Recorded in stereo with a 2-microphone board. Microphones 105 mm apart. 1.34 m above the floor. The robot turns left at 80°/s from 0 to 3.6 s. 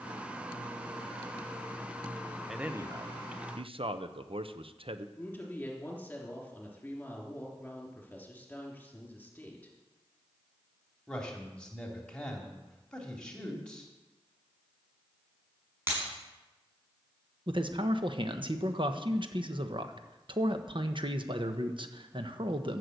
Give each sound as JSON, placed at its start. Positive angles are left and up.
{"t": 2.5, "sound": "a man speaking", "azimuth_deg": -5, "distance_m": 0.8}
{"t": 5.2, "sound": "a woman speaking", "side_deg": 15, "distance_m": 3.0}
{"t": 11.1, "sound": "a man speaking", "side_deg": 10, "distance_m": 3.0}
{"t": 15.9, "sound": "breaking glass", "side_deg": -20, "distance_m": 6.0}
{"t": 17.5, "sound": "a man speaking", "side_deg": -50, "distance_m": 1.1}